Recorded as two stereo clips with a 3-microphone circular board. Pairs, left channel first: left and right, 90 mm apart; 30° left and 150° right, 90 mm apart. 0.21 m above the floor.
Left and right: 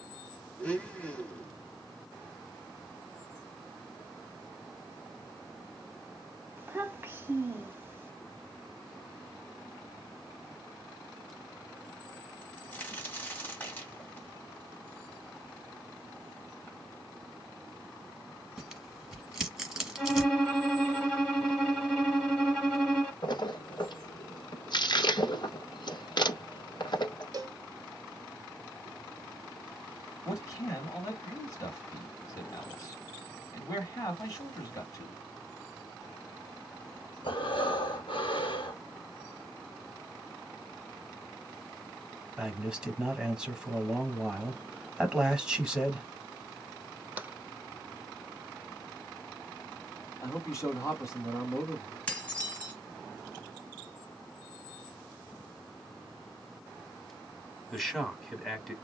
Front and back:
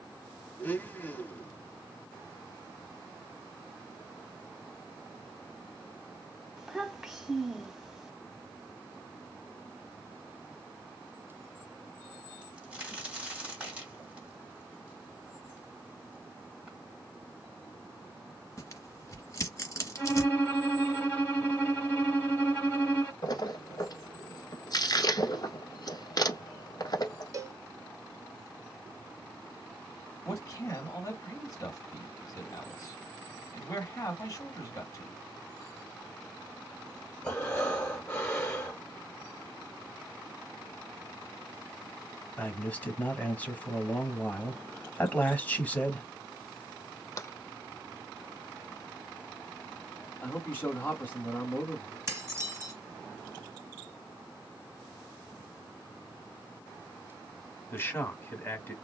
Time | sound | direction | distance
0.6 | a blender | 45° left | 0.6 m
6.6 | a child speaking | 70° right | 0.6 m
12.4 | a crack | 145° left | 1.9 m
18.6 | tearing paper | 5° right | 0.9 m
20.0 | a violin | 25° left | 1.3 m
23.2 | a splash | 65° left | 1.0 m
27.3 | a cowbell | 110° right | 0.5 m
30.2 | a man speaking | 65° left | 1.6 m
37.2 | breathing | 100° left | 1.3 m
42.4 | a man speaking | 20° right | 1.1 m
47.2 | tapping | 20° right | 0.5 m
50.2 | a man speaking | 85° left | 1.9 m
52.1 | dishes clattering | 165° left | 1.5 m
57.7 | a man speaking | 5° left | 1.0 m